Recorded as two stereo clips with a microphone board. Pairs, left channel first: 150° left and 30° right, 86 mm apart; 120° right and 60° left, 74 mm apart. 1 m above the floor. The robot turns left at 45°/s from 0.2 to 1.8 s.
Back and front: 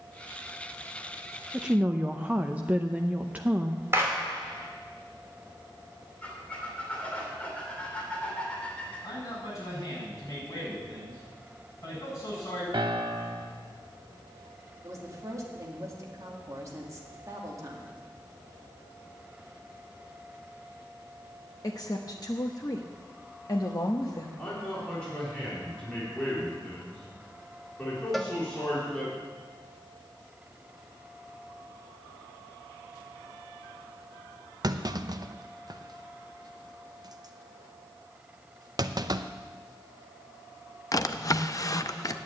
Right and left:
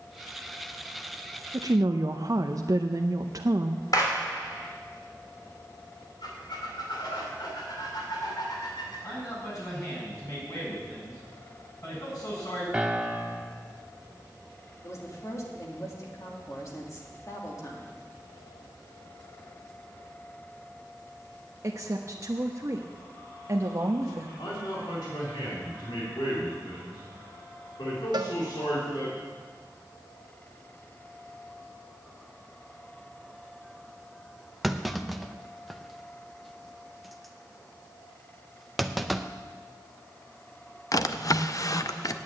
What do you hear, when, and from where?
1.5 s a woman speaking: 50° left, 0.5 m; by 3.8 s 40° left, 0.5 m
3.9 s a clap: 90° right, 2.5 m
6.2 s a squeak: 135° right, 2.5 m
9.0 s a man speaking: 155° right, 7 m
12.7 s a piano: 15° right, 0.9 m
14.8 s a woman speaking: 80° right, 2.5 m
21.6 s a woman speaking: 105° left, 0.9 m
24.4 s a man speaking: 130° right, 3.5 m
28.1 s a cowbell: 60° left, 0.9 m
34.6 s a clunk: 30° right, 0.6 m
40.9 s a drawer: 160° right, 0.5 m